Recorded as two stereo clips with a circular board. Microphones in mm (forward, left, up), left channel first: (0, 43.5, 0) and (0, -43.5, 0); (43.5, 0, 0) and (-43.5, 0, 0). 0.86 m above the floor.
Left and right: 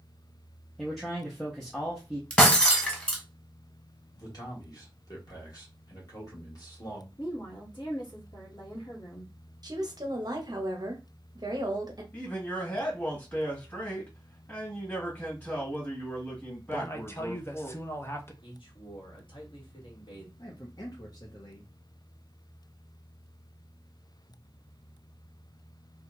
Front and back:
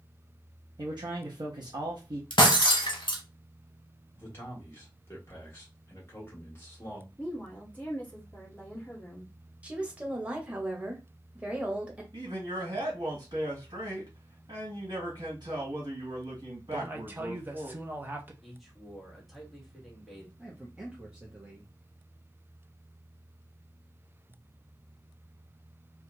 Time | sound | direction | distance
0.8 | a man speaking | 175° left | 0.8 m
2.3 | breaking glass | 15° left | 1.1 m
4.2 | a man speaking | 60° left | 1.6 m
7.2 | a woman speaking | 70° left | 1.8 m
9.6 | a woman speaking | 110° right | 0.9 m
12.1 | a man speaking | 165° left | 1.7 m
16.7 | a man speaking | 130° left | 0.6 m
18.4 | a man speaking | 95° left | 1.5 m
20.4 | a man speaking | 105° left | 0.8 m